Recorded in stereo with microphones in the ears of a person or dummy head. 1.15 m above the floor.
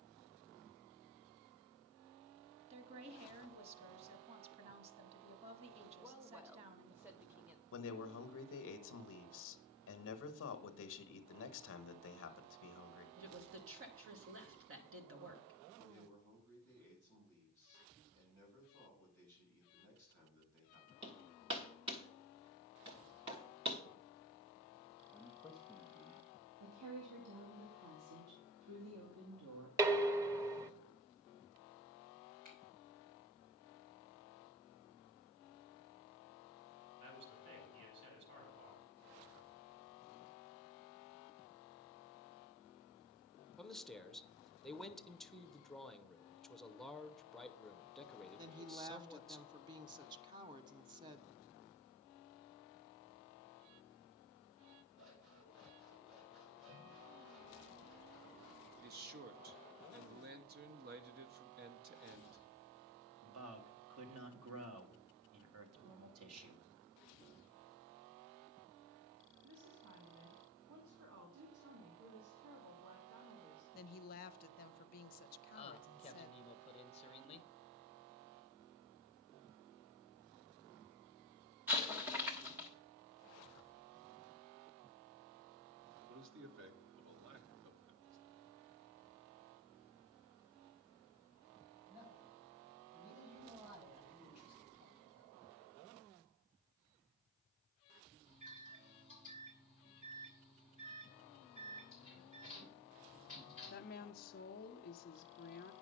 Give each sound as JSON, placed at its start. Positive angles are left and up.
{"t": 2.7, "sound": "a woman speaking", "side_deg": -30, "distance_m": 1.3}
{"t": 6.0, "sound": "a woman speaking", "side_deg": -15, "distance_m": 1.3}
{"t": 7.7, "sound": "a man speaking", "side_deg": 70, "distance_m": 1.1}
{"t": 13.2, "sound": "a woman speaking", "side_deg": -65, "distance_m": 1.4}
{"t": 15.8, "sound": "a man speaking", "side_deg": -60, "distance_m": 5.5}
{"t": 21.0, "sound": "hammering", "side_deg": -30, "distance_m": 0.8}
{"t": 25.1, "sound": "a man speaking", "side_deg": 0, "distance_m": 0.7}
{"t": 26.6, "sound": "a woman speaking", "side_deg": -80, "distance_m": 2.0}
{"t": 29.8, "sound": "dishes clattering", "side_deg": -15, "distance_m": 0.7}
{"t": 32.5, "sound": "a finger snap", "side_deg": -50, "distance_m": 3.0}
{"t": 37.0, "sound": "a man speaking", "side_deg": -60, "distance_m": 4.5}
{"t": 43.6, "sound": "a man speaking", "side_deg": 0, "distance_m": 0.6}
{"t": 48.4, "sound": "a woman speaking", "side_deg": -20, "distance_m": 0.7}
{"t": 55.0, "sound": "scissors", "side_deg": -75, "distance_m": 6.5}
{"t": 58.8, "sound": "a man speaking", "side_deg": -45, "distance_m": 0.7}
{"t": 63.2, "sound": "a man speaking", "side_deg": -75, "distance_m": 1.7}
{"t": 69.4, "sound": "a woman speaking", "side_deg": -75, "distance_m": 1.7}
{"t": 73.7, "sound": "a woman speaking", "side_deg": 45, "distance_m": 0.7}
{"t": 75.5, "sound": "a man speaking", "side_deg": 35, "distance_m": 0.5}
{"t": 81.7, "sound": "an explosion", "side_deg": -15, "distance_m": 1.3}
{"t": 86.1, "sound": "a man speaking", "side_deg": -65, "distance_m": 1.2}
{"t": 91.9, "sound": "a man speaking", "side_deg": -40, "distance_m": 7.5}
{"t": 98.2, "sound": "a microwave", "side_deg": -40, "distance_m": 3.5}
{"t": 103.7, "sound": "a woman speaking", "side_deg": 40, "distance_m": 0.6}